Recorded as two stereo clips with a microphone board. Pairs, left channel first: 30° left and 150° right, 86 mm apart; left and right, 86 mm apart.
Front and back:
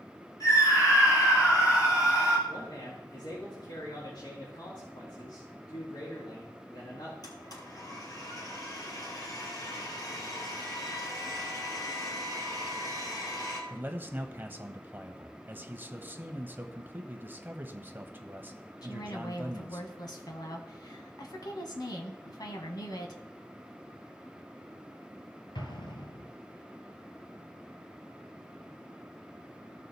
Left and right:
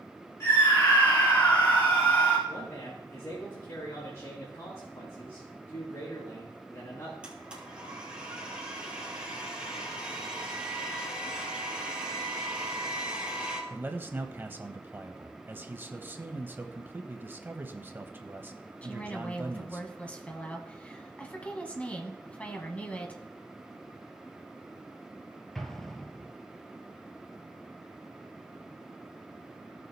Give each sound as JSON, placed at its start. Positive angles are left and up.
{"t": 0.4, "sound": "a scream", "azimuth_deg": 45, "distance_m": 2.5}
{"t": 2.5, "sound": "a man speaking", "azimuth_deg": 40, "distance_m": 3.0}
{"t": 7.2, "sound": "a blender", "azimuth_deg": -10, "distance_m": 3.0}
{"t": 13.7, "sound": "a man speaking", "azimuth_deg": -120, "distance_m": 1.0}
{"t": 18.8, "sound": "a woman speaking", "azimuth_deg": 20, "distance_m": 1.8}
{"t": 25.6, "sound": "an explosion", "azimuth_deg": 5, "distance_m": 1.1}